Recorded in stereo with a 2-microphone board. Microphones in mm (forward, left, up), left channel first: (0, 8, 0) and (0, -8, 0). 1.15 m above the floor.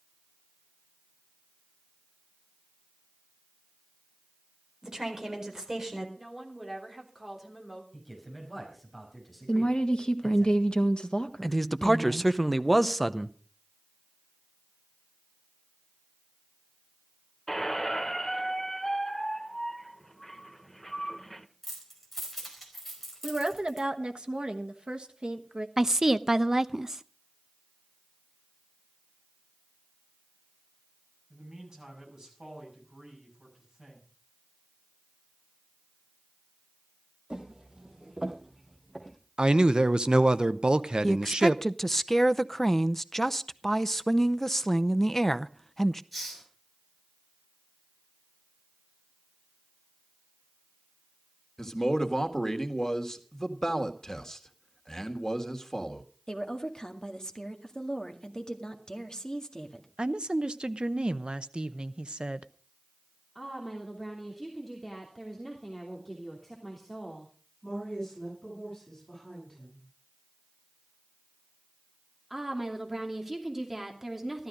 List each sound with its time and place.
4.8 s a woman speaking: 40° right (ahead or behind), 4.5 m
6.2 s a woman speaking: 15° right (ahead or behind), 3.5 m
7.9 s a man speaking: 5° right (ahead or behind), 5.5 m
9.5 s a woman speaking: 65° left (ahead or behind), 1.6 m
11.4 s a man speaking: 5° left (ahead or behind), 0.7 m
17.5 s a squeak: 25° left (ahead or behind), 1.0 m
21.6 s keys jangling: 5° right (ahead or behind), 5 m
23.2 s a woman speaking: 75° right (ahead or behind), 1.4 m
25.8 s a woman speaking: 40° right (ahead or behind), 0.7 m
31.3 s a man speaking: 45° right (ahead or behind), 8 m
37.3 s footsteps: 65° right (ahead or behind), 2.5 m; by 39.2 s 15° right (ahead or behind), 3 m
39.4 s a man speaking: 60° right (ahead or behind), 0.7 m
41.0 s a woman speaking: 30° left (ahead or behind), 0.6 m
46.1 s a hiss: centre (ahead or behind), 8.5 m
51.6 s a man speaking: 45° left (ahead or behind), 1.8 m
56.3 s a woman speaking: 35° left (ahead or behind), 2.0 m
60.0 s a woman speaking: 75° right (ahead or behind), 0.7 m
63.4 s a woman speaking: 5° left (ahead or behind), 3 m
67.6 s a woman speaking: 15° left (ahead or behind), 9 m
72.3 s a woman speaking: 25° right (ahead or behind), 2.5 m